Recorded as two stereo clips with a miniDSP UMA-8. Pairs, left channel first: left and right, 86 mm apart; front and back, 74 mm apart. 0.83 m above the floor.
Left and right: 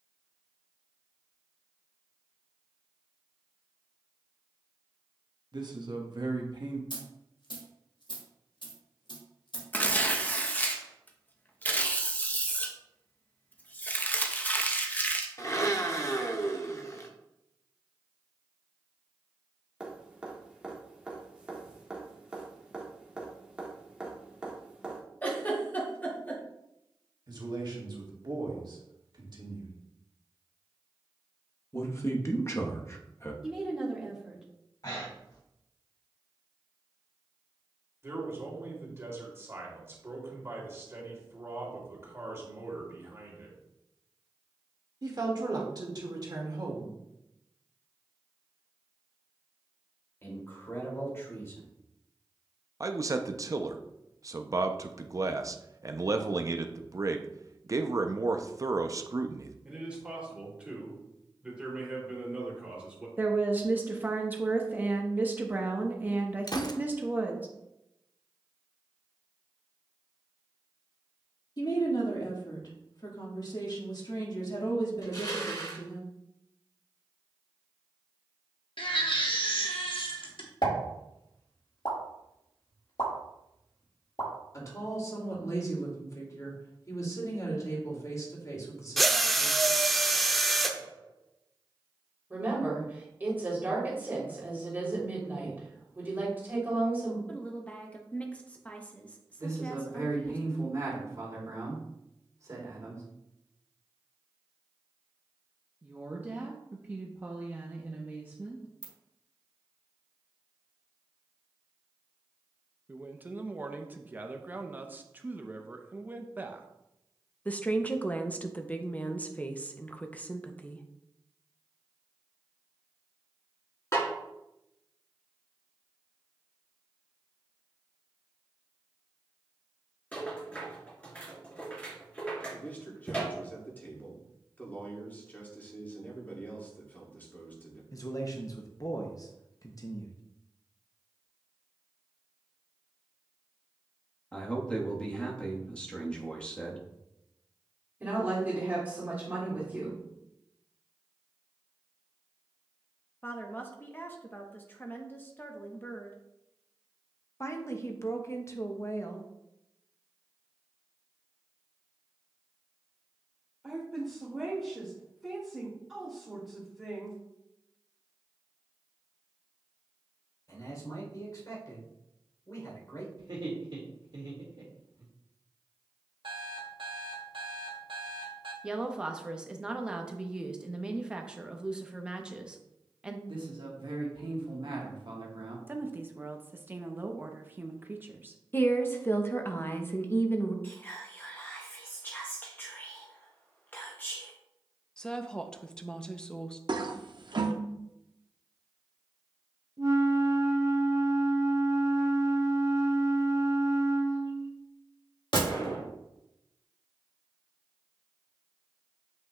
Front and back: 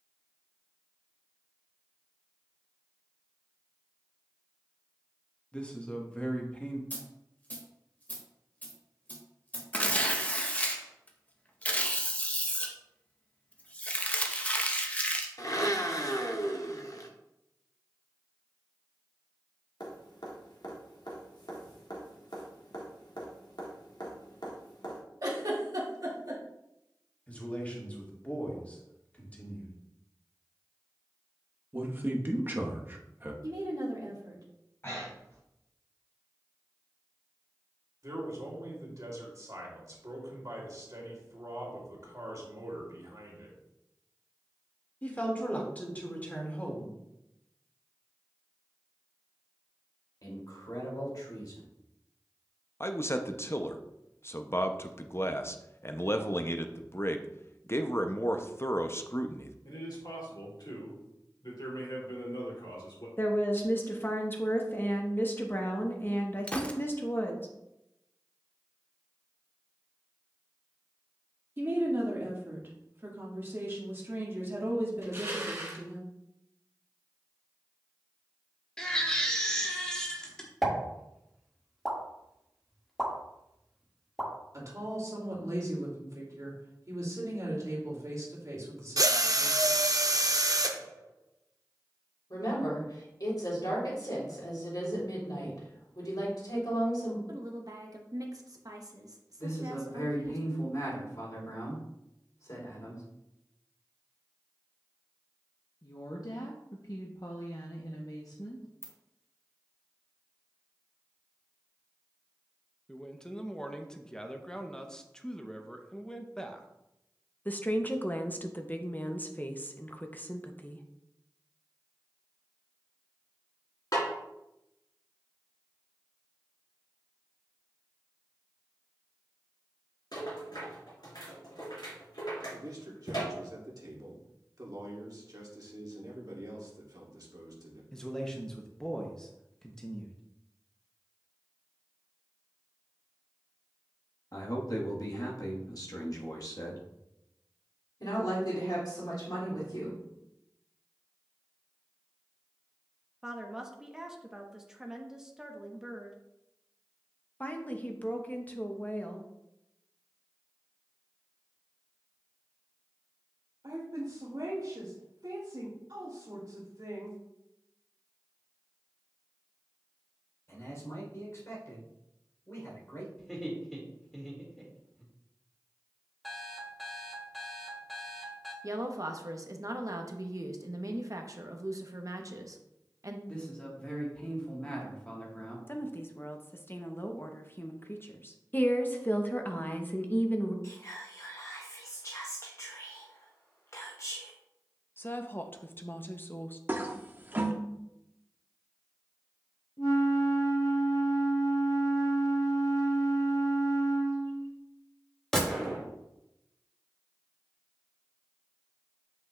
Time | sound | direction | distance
5.5 | a man speaking | 70° right | 1.2 m
6.9 | a dropped coin | 65° left | 1.6 m
9.7 | tearing paper | 45° left | 0.8 m
15.4 | a blender | 40° left | 0.8 m
19.8 | dripping | 10° right | 1.5 m
25.2 | a giggle | 155° left | 1.7 m
27.3 | a man speaking | 70° right | 1.7 m
31.7 | a man speaking | 130° left | 1.0 m
33.4 | a woman speaking | 170° right | 1.5 m
34.8 | breathing | 55° left | 3.5 m
38.0 | a man speaking | 145° right | 2.5 m
45.0 | a woman speaking | 65° right | 1.7 m
50.2 | a man speaking | 30° left | 2.5 m
52.8 | a man speaking | 50° right | 0.5 m
59.6 | a man speaking | 15° right | 2.5 m
63.2 | a woman speaking | 35° right | 0.9 m
66.5 | a gunshot | 70° left | 0.5 m
71.6 | a woman speaking | 125° left | 1.8 m
75.0 | crushing | 130° left | 3 m
78.8 | a baby crying | 80° left | 1.2 m
80.6 | a pop | 90° left | 1.5 m
84.5 | a woman speaking | 140° left | 2.5 m
89.0 | a drill | straight behind | 0.6 m
92.3 | a woman speaking | 25° right | 2.5 m
97.3 | a woman speaking | 160° left | 1.1 m
99.4 | a man speaking | 40° right | 3 m
105.8 | a woman speaking | 25° right | 0.8 m
108.8 | a ringtone | 55° right | 1.6 m
112.9 | a man speaking | 65° right | 0.6 m
117.5 | a woman speaking | 35° left | 0.6 m
123.9 | a snare drum | 35° left | 3.5 m
130.1 | a rattle | 15° left | 3 m
132.5 | a man speaking | 160° left | 1.9 m
137.9 | a man speaking | 75° left | 0.6 m
144.3 | a man speaking | 15° left | 1.2 m
148.0 | a woman speaking | 20° right | 2.5 m
153.2 | a woman speaking | 105° left | 0.8 m
157.4 | a woman speaking | 55° left | 0.8 m
163.6 | a woman speaking | 170° right | 1.8 m
170.5 | a man speaking | 45° left | 3 m
173.2 | laughter | 85° right | 1.8 m
176.2 | an alarm clock | 90° right | 1.2 m
178.6 | a woman speaking | 165° right | 0.8 m
183.3 | a man speaking | 75° right | 1.4 m
185.7 | a woman speaking | 35° right | 0.7 m
188.5 | a woman speaking | 45° left | 0.7 m
190.6 | whispering | 30° left | 0.6 m
195.0 | a woman speaking | 20° left | 0.5 m
196.7 | a toilet flushing | 115° right | 0.6 m
199.8 | a flute | 45° right | 1.4 m
205.3 | a gunshot | 80° left | 3 m